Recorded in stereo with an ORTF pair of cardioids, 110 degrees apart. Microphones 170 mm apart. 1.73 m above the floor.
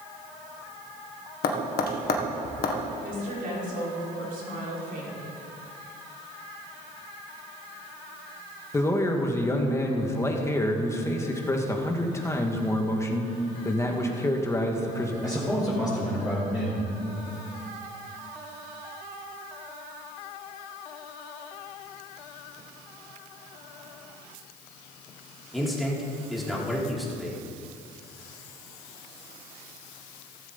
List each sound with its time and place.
1.4 s tapping: 70° left, 1.8 m
3.0 s a woman speaking: 60° right, 5.5 m
8.7 s a man speaking: 15° left, 2 m
15.2 s a man speaking: 5° right, 6 m
25.5 s a man speaking: straight ahead, 4.5 m